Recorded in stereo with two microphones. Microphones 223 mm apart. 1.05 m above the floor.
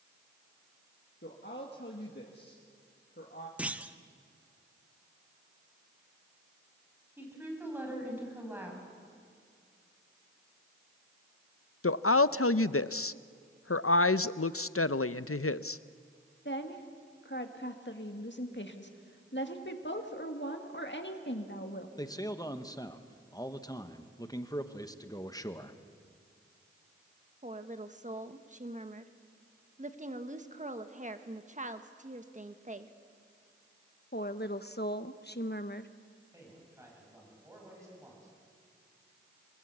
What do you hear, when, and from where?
1.2 s a woman speaking: 50° left (ahead or behind), 1.9 m
3.6 s a clunk: 5° right (ahead or behind), 0.7 m
7.2 s a woman speaking: 10° right (ahead or behind), 6 m
11.8 s a woman speaking: 75° left (ahead or behind), 0.6 m
16.4 s a woman speaking: 55° left (ahead or behind), 1.9 m
22.0 s a man speaking: 15° left (ahead or behind), 1.2 m
27.4 s a woman speaking: 35° right (ahead or behind), 1.3 m
34.1 s a woman speaking: 50° left (ahead or behind), 0.9 m
36.3 s a man speaking: 15° right (ahead or behind), 8 m